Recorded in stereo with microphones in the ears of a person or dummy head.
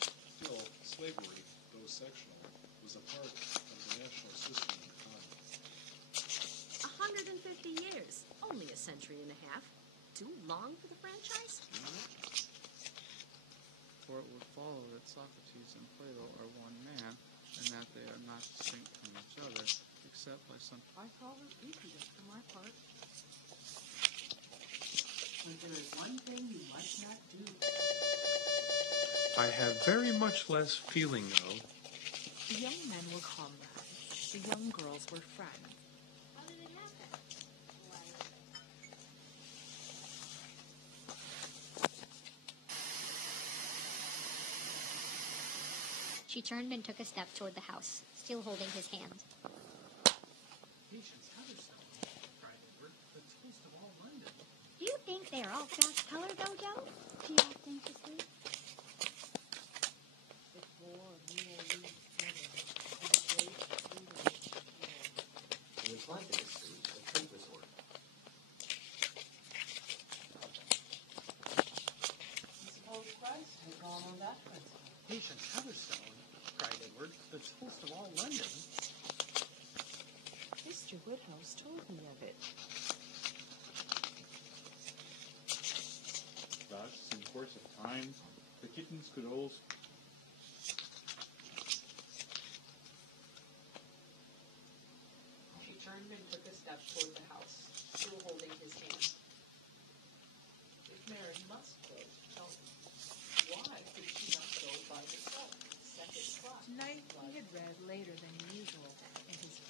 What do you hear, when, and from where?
0.4 s a man speaking: 70° left (ahead or behind), 2.5 m
6.8 s a woman speaking: 60° right (ahead or behind), 0.8 m
11.7 s a zipper: 85° left, 0.8 m
14.1 s a man speaking: 60° right (ahead or behind), 0.6 m
21.0 s a woman speaking: 20° right (ahead or behind), 0.8 m
25.4 s a woman speaking: 75° right (ahead or behind), 2.5 m
27.6 s an alarm: 30° left (ahead or behind), 3 m
29.4 s a man speaking: 65° left (ahead or behind), 0.9 m
32.5 s a woman speaking: 55° left (ahead or behind), 0.5 m
36.3 s a woman speaking: 40° left (ahead or behind), 3 m
38.5 s a man speaking: 55° left (ahead or behind), 5 m
42.7 s a hiss: 50° right (ahead or behind), 2 m
46.3 s a woman speaking: centre (ahead or behind), 0.5 m
50.9 s a man speaking: 75° right (ahead or behind), 1.8 m
54.8 s a woman speaking: 5° right (ahead or behind), 0.5 m
60.5 s a woman speaking: 15° right (ahead or behind), 1.2 m
65.8 s a man speaking: 15° right (ahead or behind), 4.5 m
72.6 s a woman speaking: 30° right (ahead or behind), 7 m
75.1 s a man speaking: 10° right (ahead or behind), 1.8 m
80.7 s a woman speaking: 45° right (ahead or behind), 0.7 m
86.7 s a man speaking: 20° left (ahead or behind), 1.6 m
89.7 s a crack: 45° left (ahead or behind), 1.4 m
95.6 s a woman speaking: 20° right (ahead or behind), 6.5 m
100.9 s a woman speaking: 35° right (ahead or behind), 5 m
106.6 s a woman speaking: 50° left (ahead or behind), 1.2 m